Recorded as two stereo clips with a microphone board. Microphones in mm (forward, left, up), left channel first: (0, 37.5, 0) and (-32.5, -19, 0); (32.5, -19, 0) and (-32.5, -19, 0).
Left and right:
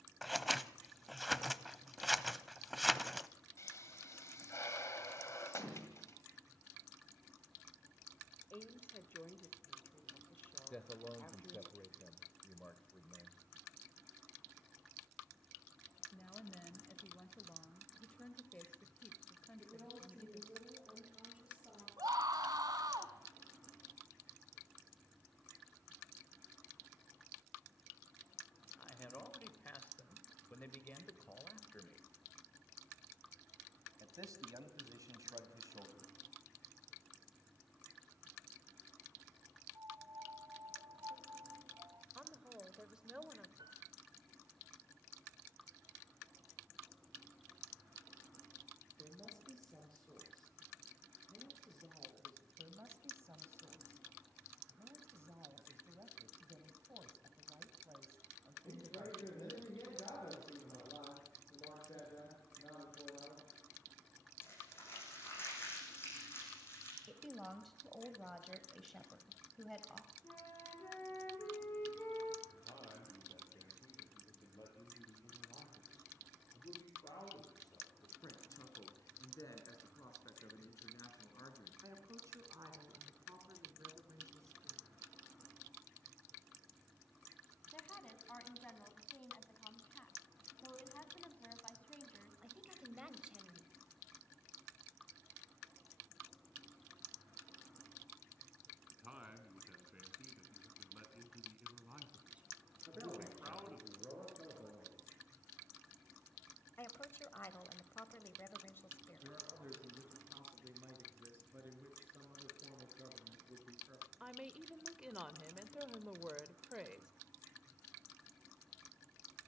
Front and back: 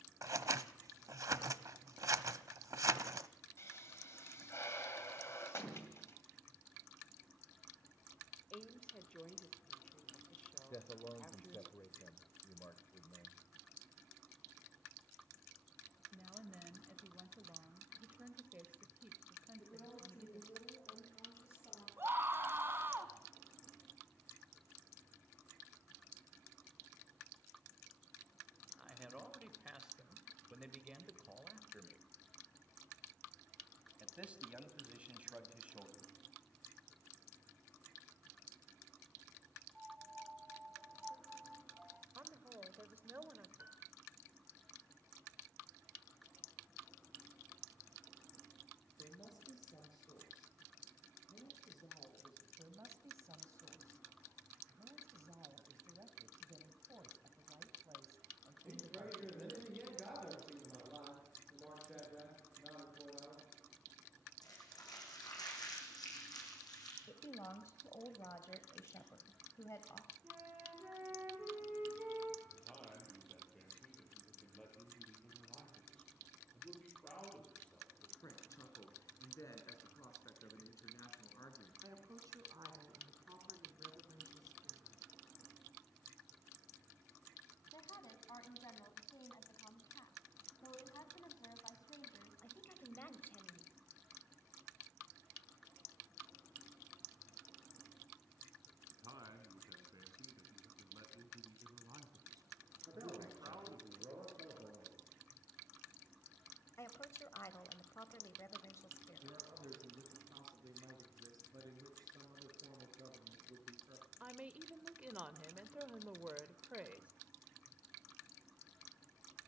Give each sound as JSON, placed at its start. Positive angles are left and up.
{"t": 0.2, "sound": "scissors", "azimuth_deg": 155, "distance_m": 0.7}
{"t": 3.6, "sound": "a pop", "azimuth_deg": 35, "distance_m": 2.5}
{"t": 8.5, "sound": "a woman speaking", "azimuth_deg": 65, "distance_m": 1.3}
{"t": 10.7, "sound": "a man speaking", "azimuth_deg": 0, "distance_m": 1.0}
{"t": 16.1, "sound": "a woman speaking", "azimuth_deg": 125, "distance_m": 1.1}
{"t": 19.6, "sound": "a woman speaking", "azimuth_deg": -45, "distance_m": 8.0}
{"t": 22.0, "sound": "a scream", "azimuth_deg": -125, "distance_m": 2.5}
{"t": 28.8, "sound": "a man speaking", "azimuth_deg": 105, "distance_m": 1.8}
{"t": 34.0, "sound": "a man speaking", "azimuth_deg": -110, "distance_m": 2.0}
{"t": 39.8, "sound": "a piano", "azimuth_deg": -95, "distance_m": 0.9}
{"t": 42.1, "sound": "a woman speaking", "azimuth_deg": 175, "distance_m": 1.3}
{"t": 43.6, "sound": "a piano", "azimuth_deg": -120, "distance_m": 3.0}
{"t": 48.9, "sound": "a woman speaking", "azimuth_deg": -25, "distance_m": 6.5}
{"t": 52.5, "sound": "a woman speaking", "azimuth_deg": -155, "distance_m": 1.7}
{"t": 58.6, "sound": "a man speaking", "azimuth_deg": 95, "distance_m": 8.0}
{"t": 64.4, "sound": "crumpling", "azimuth_deg": 10, "distance_m": 8.5}
{"t": 67.1, "sound": "a woman speaking", "azimuth_deg": -30, "distance_m": 1.4}
{"t": 70.2, "sound": "a flute", "azimuth_deg": 115, "distance_m": 5.5}
{"t": 72.5, "sound": "a man speaking", "azimuth_deg": 80, "distance_m": 8.0}
{"t": 78.2, "sound": "a woman speaking", "azimuth_deg": 35, "distance_m": 3.5}
{"t": 81.8, "sound": "a woman speaking", "azimuth_deg": -155, "distance_m": 4.0}
{"t": 87.7, "sound": "a woman speaking", "azimuth_deg": -5, "distance_m": 2.0}
{"t": 92.4, "sound": "a woman speaking", "azimuth_deg": -45, "distance_m": 2.0}
{"t": 98.8, "sound": "a man speaking", "azimuth_deg": 170, "distance_m": 2.5}
{"t": 102.9, "sound": "a man speaking", "azimuth_deg": 175, "distance_m": 6.5}
{"t": 106.8, "sound": "a woman speaking", "azimuth_deg": 20, "distance_m": 1.3}
{"t": 109.2, "sound": "a man speaking", "azimuth_deg": -175, "distance_m": 6.0}
{"t": 114.2, "sound": "a woman speaking", "azimuth_deg": -170, "distance_m": 0.9}